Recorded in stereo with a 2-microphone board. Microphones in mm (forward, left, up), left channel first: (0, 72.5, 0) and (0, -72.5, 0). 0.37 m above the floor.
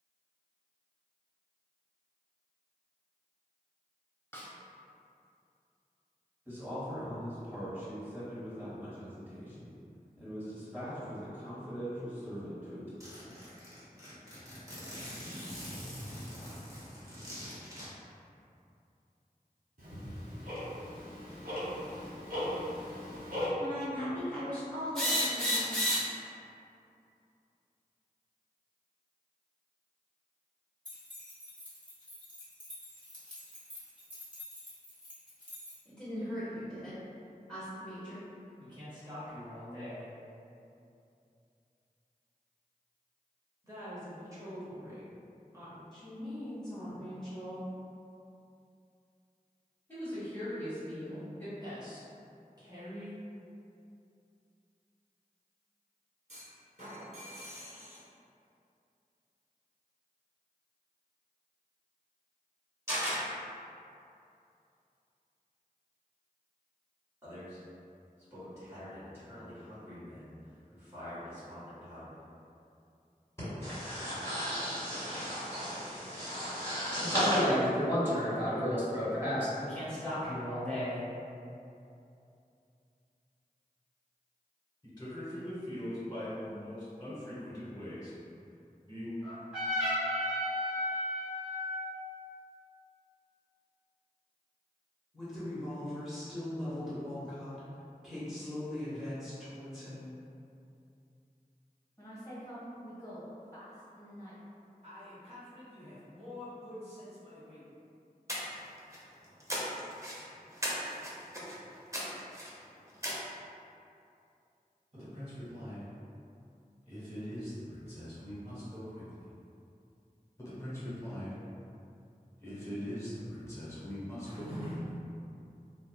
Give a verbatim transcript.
This offer on his part she accepted without much hesitation, and was dispatched with a confidential servant to attend. When I am happy, I wish all the best. It didn't hurt you, did it? Asked the Major. You can't stop here all day. That is a betrothal ring. Aren't you neat, Aunt Rachel? It was a curious deal. It S. Carrie. Others spoke of tattered and eternally hungry men who fired despondent powder. It's not like I never want to learn about a girl's throat, perhaps. You can't stop here all day. He took her through the fields by the most unfrequented ways. Neil. With the revolver still leveled at Walcott, Kate slowly advanced towards him. When I say come, we go, fast, in the night. I am confident you have more good sense, my lady. But the prince replied, "If it is the princess, we must go quickly." But the prince replied, "If it is the princess, we must go quickly."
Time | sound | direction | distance
4.3 | a snare drum | 15° left (ahead or behind) | 0.5 m
6.5 | a man speaking | 15° right (ahead or behind) | 1.7 m
13.0 | a zipper | 20° right (ahead or behind) | 0.9 m
19.8 | ticking | 70° right (ahead or behind) | 1.0 m
23.6 | a woman speaking | 10° left (ahead or behind) | 0.9 m
24.9 | a drill | 5° left (ahead or behind) | 1.3 m
30.9 | keys jangling | 35° right (ahead or behind) | 1.4 m
35.9 | a woman speaking | 5° left (ahead or behind) | 1.1 m
38.6 | a man speaking | 30° right (ahead or behind) | 1.4 m
43.6 | a woman speaking | 20° right (ahead or behind) | 1.1 m
45.9 | a woman speaking | 5° left (ahead or behind) | 2.0 m
49.9 | a woman speaking | 15° left (ahead or behind) | 1.6 m
51.6 | a woman speaking | 25° right (ahead or behind) | 1.0 m
56.3 | a clunk | 50° right (ahead or behind) | 1.3 m
62.9 | a camera shutter | 20° right (ahead or behind) | 1.4 m
67.2 | a man speaking | 15° right (ahead or behind) | 1.5 m
73.4 | breathing | 20° left (ahead or behind) | 1.7 m
77.0 | a man speaking | 15° right (ahead or behind) | 1.3 m
79.6 | a man speaking | 10° left (ahead or behind) | 1.7 m
84.8 | a man speaking | 25° left (ahead or behind) | 1.2 m
89.2 | a trumpet | 5° right (ahead or behind) | 1.5 m
95.1 | a woman speaking | centre (ahead or behind) | 1.0 m
102.0 | a woman speaking | 20° left (ahead or behind) | 1.5 m
104.8 | a man speaking | 45° right (ahead or behind) | 1.1 m
108.3 | breathing | 20° right (ahead or behind) | 0.5 m
114.9 | a man speaking | 40° right (ahead or behind) | 1.7 m
120.4 | a man speaking | 20° left (ahead or behind) | 0.9 m
124.2 | a drawer | 40° right (ahead or behind) | 1.7 m